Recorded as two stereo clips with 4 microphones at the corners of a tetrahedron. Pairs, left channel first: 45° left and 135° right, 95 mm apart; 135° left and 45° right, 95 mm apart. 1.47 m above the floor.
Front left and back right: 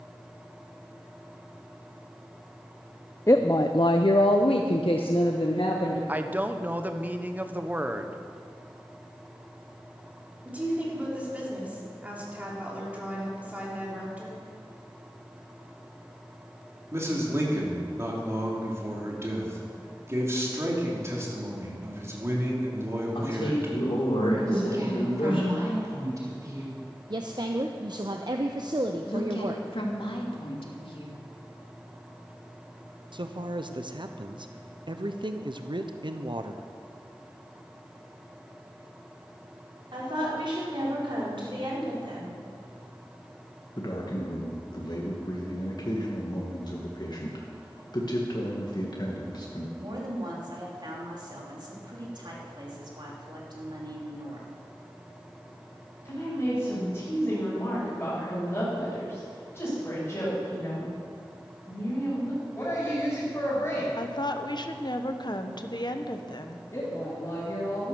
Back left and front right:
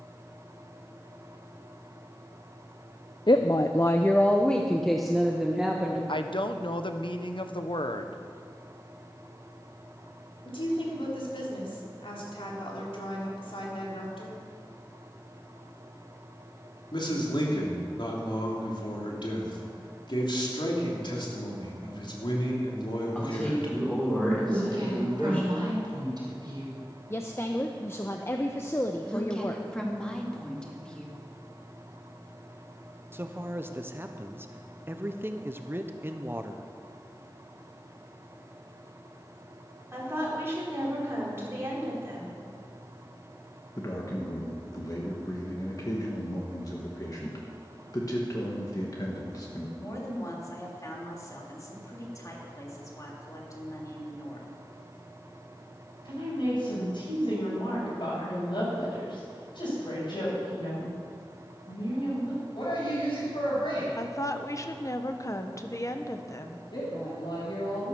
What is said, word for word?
It might lie here all week in case none of them happened. I don't know the meaning of the word. What do you think about this business? Asked Tad Butler, drawing up beside Ned Rector. Missus Lincoln, not long before her death, gave striking testimony of his winning and loyal I'll character. Take you over and look at it from my point of view. Yes, Spangler, you shall have every facility for look your at work. It from my point of view. So far as this happens, everything is writ in water. I thought we should never come to the end of them. The darkened room, the labored breathing and occasional moans of the patient, the tiptoe of the attendants. More than once I have found myself in some pretty tight places while collecting money in the north. And I made some teasing remark about her love letters, just for a joke, you know. Miriam, what are you using for a ring? I thought we should never come to the end of them. It won't lie here all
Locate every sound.
3.3 s a woman speaking: 100° left, 0.5 m; by 6.0 s 35° left, 1.5 m
6.1 s a woman speaking: 155° left, 1.0 m
10.4 s a woman speaking: 150° left, 3.5 m
16.9 s a man speaking: 165° left, 3 m
23.1 s a man speaking: 60° left, 5.5 m
24.4 s a woman speaking: 85° right, 5.5 m
27.1 s a woman speaking: 165° right, 0.7 m
29.1 s a woman speaking: 55° left, 2.5 m
33.1 s a man speaking: 110° right, 0.7 m
39.9 s a woman speaking: 110° right, 4.5 m
43.8 s a man speaking: 85° left, 1.7 m
49.8 s a woman speaking: 175° right, 3 m
56.0 s a woman speaking: 110° left, 6.5 m
62.5 s a woman speaking: 105° left, 7 m
64.0 s a woman speaking: 80° left, 1.1 m
66.7 s a woman speaking: 100° left, 3 m